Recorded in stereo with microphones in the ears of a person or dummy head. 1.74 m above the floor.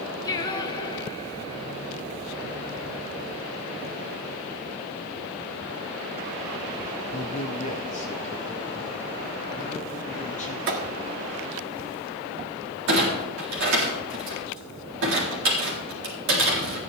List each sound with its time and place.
0.2 s singing: 20° left (ahead or behind), 0.9 m
7.1 s a man speaking: 35° left (ahead or behind), 1.7 m
10.7 s a thud: 55° right (ahead or behind), 1.8 m
12.9 s a clunk: 65° right (ahead or behind), 4 m